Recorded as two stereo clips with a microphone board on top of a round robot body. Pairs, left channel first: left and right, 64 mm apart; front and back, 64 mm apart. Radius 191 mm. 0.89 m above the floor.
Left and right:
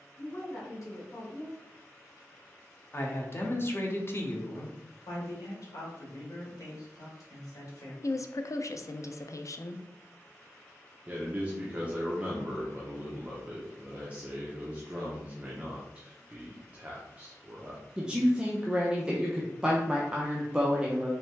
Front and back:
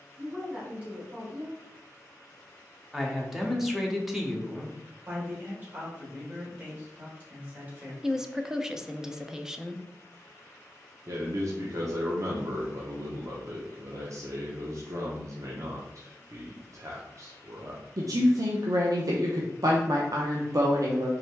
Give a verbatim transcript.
I have demonstrated to you. He was precocious in dissipation. Yet it is because I remember but a little of it that I say those drums may not be taps for us. Did you think, Granny, that you could bite my iron bow and it would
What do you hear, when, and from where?
0.2 s a woman speaking: 115° left, 2.0 m
2.9 s a man speaking: 95° left, 1.1 m
5.0 s a man speaking: 120° left, 1.6 m
8.0 s a woman speaking: 100° left, 0.6 m
11.1 s a man speaking: 155° right, 0.8 m
18.0 s a man speaking: 165° right, 0.6 m